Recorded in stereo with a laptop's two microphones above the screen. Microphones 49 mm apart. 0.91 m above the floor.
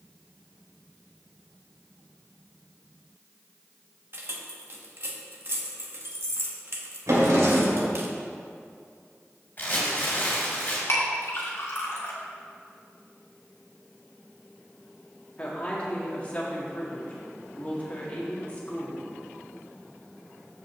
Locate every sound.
4.1 s keys jangling: 50° right (ahead or behind), 0.9 m
7.1 s a drawer: 90° right, 2.5 m
9.6 s crumpling: 40° left (ahead or behind), 3 m
10.9 s a clink: 55° left (ahead or behind), 1.8 m
15.4 s a woman speaking: 30° left (ahead or behind), 1.8 m